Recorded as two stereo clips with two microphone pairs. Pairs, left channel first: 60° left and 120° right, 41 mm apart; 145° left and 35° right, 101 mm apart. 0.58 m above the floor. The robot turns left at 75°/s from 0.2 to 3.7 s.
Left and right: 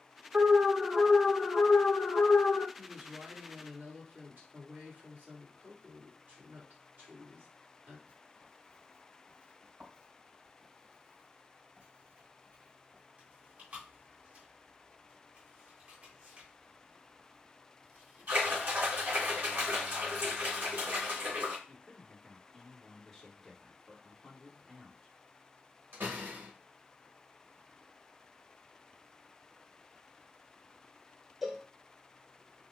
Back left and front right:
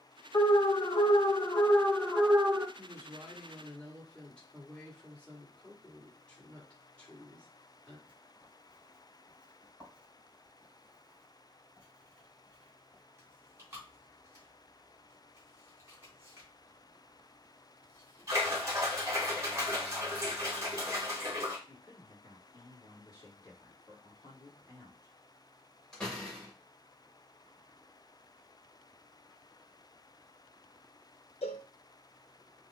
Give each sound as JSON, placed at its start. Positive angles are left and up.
{"t": 0.3, "sound": "an alarm", "azimuth_deg": -170, "distance_m": 0.8}
{"t": 2.8, "sound": "a woman speaking", "azimuth_deg": -65, "distance_m": 2.5}
{"t": 8.1, "sound": "writing", "azimuth_deg": -150, "distance_m": 2.5}
{"t": 13.2, "sound": "chewing", "azimuth_deg": -90, "distance_m": 1.8}
{"t": 18.3, "sound": "a splash", "azimuth_deg": -95, "distance_m": 2.0}
{"t": 21.7, "sound": "a man speaking", "azimuth_deg": 140, "distance_m": 1.7}
{"t": 25.9, "sound": "a door slam", "azimuth_deg": -135, "distance_m": 1.9}
{"t": 31.4, "sound": "a cowbell", "azimuth_deg": 150, "distance_m": 0.5}